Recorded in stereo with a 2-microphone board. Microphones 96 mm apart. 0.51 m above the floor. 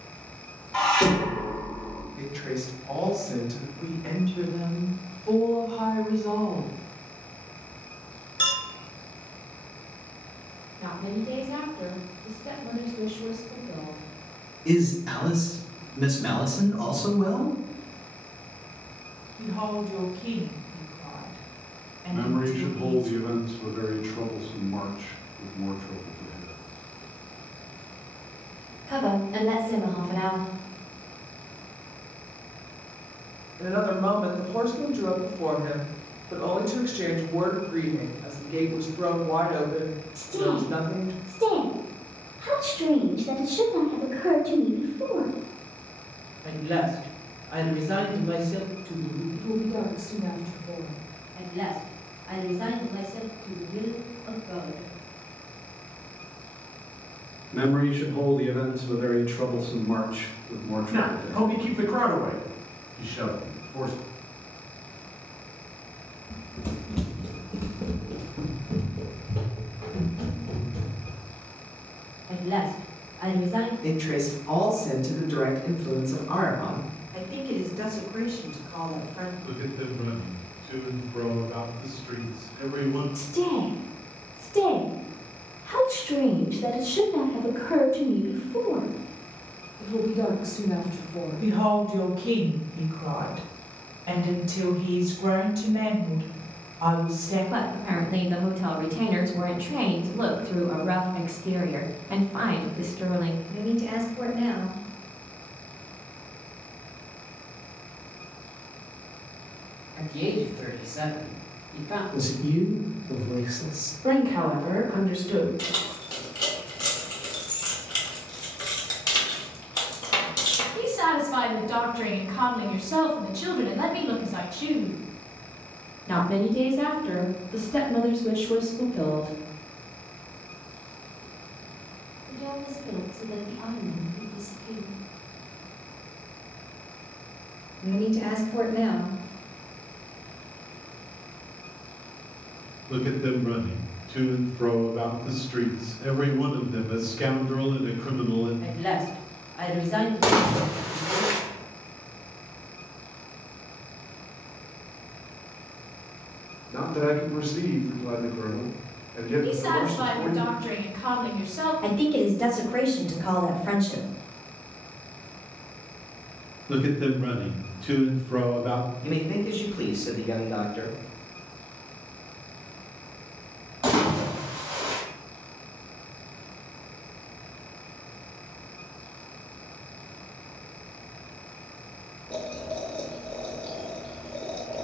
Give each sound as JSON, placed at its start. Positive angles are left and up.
{"t": 0.7, "sound": "dishes clattering", "side_deg": 10, "distance_m": 0.8}
{"t": 2.2, "sound": "a man speaking", "side_deg": -5, "distance_m": 0.9}
{"t": 3.8, "sound": "a woman speaking", "side_deg": 5, "distance_m": 1.4}
{"t": 8.4, "sound": "a clink", "side_deg": 55, "distance_m": 0.7}
{"t": 10.8, "sound": "a woman speaking", "side_deg": -50, "distance_m": 2.0}
{"t": 14.7, "sound": "a man speaking", "side_deg": -5, "distance_m": 1.1}
{"t": 19.4, "sound": "a woman speaking", "side_deg": -15, "distance_m": 0.7}
{"t": 22.1, "sound": "a man speaking", "side_deg": 5, "distance_m": 0.6}
{"t": 28.9, "sound": "a woman speaking", "side_deg": -40, "distance_m": 1.4}
{"t": 33.6, "sound": "a woman speaking", "side_deg": -25, "distance_m": 0.8}
{"t": 40.1, "sound": "a woman speaking", "side_deg": -40, "distance_m": 0.9}
{"t": 46.4, "sound": "a woman speaking", "side_deg": -35, "distance_m": 1.6}
{"t": 49.3, "sound": "a woman speaking", "side_deg": -45, "distance_m": 1.4}
{"t": 51.4, "sound": "a woman speaking", "side_deg": -40, "distance_m": 1.5}
{"t": 57.5, "sound": "a man speaking", "side_deg": 20, "distance_m": 0.8}
{"t": 60.9, "sound": "a man speaking", "side_deg": -25, "distance_m": 1.1}
{"t": 66.3, "sound": "running footsteps", "side_deg": 40, "distance_m": 0.6}
{"t": 72.3, "sound": "a woman speaking", "side_deg": -50, "distance_m": 1.9}
{"t": 73.8, "sound": "a man speaking", "side_deg": 10, "distance_m": 1.5}
{"t": 77.1, "sound": "a woman speaking", "side_deg": -30, "distance_m": 1.2}
{"t": 79.4, "sound": "a man speaking", "side_deg": -40, "distance_m": 1.8}
{"t": 83.2, "sound": "a woman speaking", "side_deg": 30, "distance_m": 0.8}
{"t": 89.8, "sound": "a woman speaking", "side_deg": 40, "distance_m": 0.9}
{"t": 91.4, "sound": "a woman speaking", "side_deg": -65, "distance_m": 2.0}
{"t": 97.5, "sound": "a woman speaking", "side_deg": -20, "distance_m": 0.6}
{"t": 103.5, "sound": "a woman speaking", "side_deg": -5, "distance_m": 1.0}
{"t": 110.0, "sound": "a man speaking", "side_deg": -45, "distance_m": 1.0}
{"t": 112.1, "sound": "a man speaking", "side_deg": -45, "distance_m": 1.6}
{"t": 114.0, "sound": "a woman speaking", "side_deg": -55, "distance_m": 1.5}
{"t": 115.6, "sound": "keys jangling", "side_deg": 45, "distance_m": 0.6}
{"t": 120.8, "sound": "a woman speaking", "side_deg": -40, "distance_m": 1.2}
{"t": 126.1, "sound": "a woman speaking", "side_deg": 30, "distance_m": 1.4}
{"t": 132.3, "sound": "a woman speaking", "side_deg": -35, "distance_m": 1.8}
{"t": 137.8, "sound": "a woman speaking", "side_deg": 35, "distance_m": 1.0}
{"t": 142.9, "sound": "a man speaking", "side_deg": -5, "distance_m": 1.4}
{"t": 148.6, "sound": "a woman speaking", "side_deg": 10, "distance_m": 0.9}
{"t": 150.2, "sound": "a splash", "side_deg": -30, "distance_m": 0.7}
{"t": 156.7, "sound": "a man speaking", "side_deg": 20, "distance_m": 1.0}
{"t": 159.4, "sound": "a woman speaking", "side_deg": -35, "distance_m": 1.2}
{"t": 161.8, "sound": "a woman speaking", "side_deg": 5, "distance_m": 1.2}
{"t": 166.7, "sound": "a man speaking", "side_deg": -10, "distance_m": 0.7}
{"t": 169.0, "sound": "a man speaking", "side_deg": 30, "distance_m": 0.9}
{"t": 173.8, "sound": "a splash", "side_deg": -75, "distance_m": 1.1}
{"t": 182.3, "sound": "boiling", "side_deg": 15, "distance_m": 0.6}